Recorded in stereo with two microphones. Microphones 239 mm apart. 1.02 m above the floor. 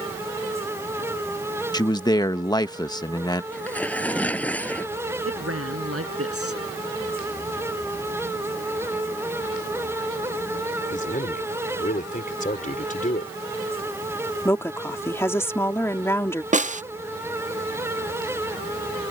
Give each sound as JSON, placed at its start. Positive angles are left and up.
{"t": 1.7, "sound": "a man speaking", "side_deg": 15}
{"t": 3.5, "sound": "tearing paper", "side_deg": 5}
{"t": 5.2, "sound": "a man speaking", "side_deg": -70}
{"t": 10.9, "sound": "a man speaking", "side_deg": 35}
{"t": 14.4, "sound": "a woman speaking", "side_deg": 10}
{"t": 16.5, "sound": "a snare drum", "side_deg": -30}